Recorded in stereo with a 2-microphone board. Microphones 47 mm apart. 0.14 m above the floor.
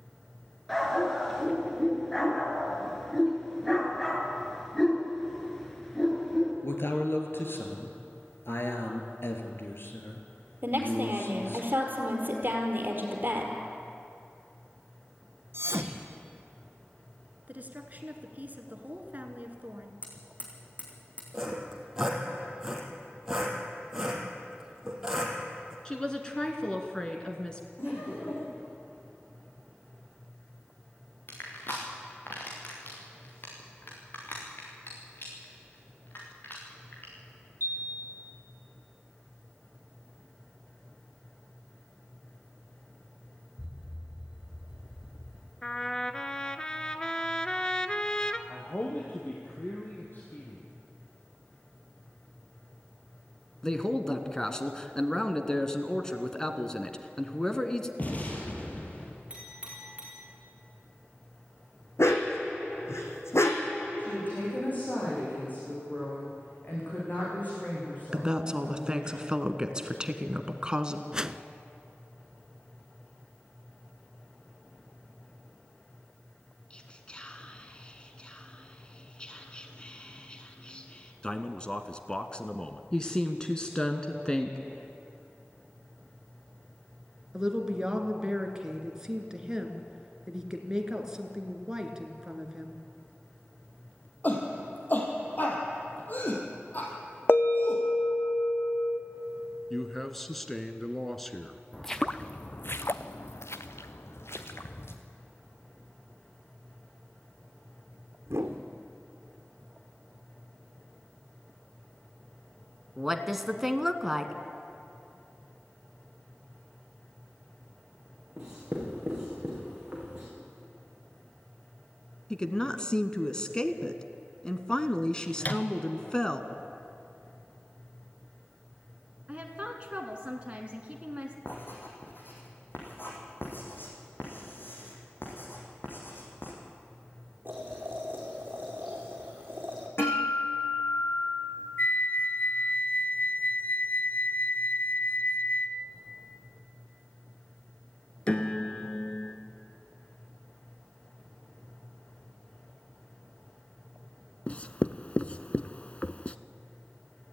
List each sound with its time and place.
0.7 s a dog barking: 5° left (ahead or behind), 6.5 m
6.6 s a man speaking: 60° left (ahead or behind), 3 m
10.6 s a woman speaking: 45° right (ahead or behind), 4 m
15.5 s a thud: 70° right (ahead or behind), 1.8 m
17.5 s a woman speaking: 40° right (ahead or behind), 2 m
20.0 s hammering: 35° left (ahead or behind), 4.5 m
21.3 s sawing: 15° right (ahead or behind), 3.5 m
25.9 s a woman speaking: 20° left (ahead or behind), 1.8 m
27.8 s laughter: 55° left (ahead or behind), 7.5 m
31.3 s crushing: 50° left (ahead or behind), 6 m
37.6 s a chime: 65° right (ahead or behind), 3 m
43.6 s an explosion: 20° right (ahead or behind), 0.7 m
45.6 s a trumpet: 15° left (ahead or behind), 0.8 m
48.5 s a man speaking: 45° left (ahead or behind), 3 m
53.6 s a man speaking: 15° left (ahead or behind), 1.5 m
58.0 s an explosion: 35° left (ahead or behind), 4 m
59.3 s a clink: 25° right (ahead or behind), 6.5 m
62.0 s a dog barking: 80° left, 3 m
64.0 s a woman speaking: 40° left (ahead or behind), 8.5 m
68.1 s a woman speaking: 20° right (ahead or behind), 1.3 m
71.1 s a whoosh: 15° right (ahead or behind), 0.5 m
76.7 s whispering: 25° left (ahead or behind), 1.1 m
81.2 s a man speaking: 20° left (ahead or behind), 1.2 m
82.9 s a woman speaking: 20° left (ahead or behind), 1.2 m
87.3 s a woman speaking: 15° right (ahead or behind), 2.5 m
94.2 s a shout: 40° left (ahead or behind), 3.5 m
97.3 s a bell: 55° left (ahead or behind), 1.6 m
99.7 s a man speaking: 5° left (ahead or behind), 1.4 m
101.7 s footsteps: 5° left (ahead or behind), 1.0 m; by 105.0 s 65° left (ahead or behind), 2.5 m
108.3 s a whoosh: 80° right, 2.5 m
113.0 s a woman speaking: 5° right (ahead or behind), 1.2 m
118.4 s writing: 15° right (ahead or behind), 7.5 m
122.3 s a woman speaking: 20° left (ahead or behind), 1.1 m
125.4 s a microwave: 40° left (ahead or behind), 1.8 m
129.3 s a woman speaking: 25° right (ahead or behind), 1.7 m
131.4 s writing: 50° left (ahead or behind), 4.5 m
137.4 s boiling: 40° right (ahead or behind), 4.5 m
140.0 s a guitar: 60° left (ahead or behind), 8.5 m
141.8 s a flute: 45° left (ahead or behind), 0.9 m
148.3 s a piano: 25° left (ahead or behind), 2 m
154.5 s writing: 30° left (ahead or behind), 0.6 m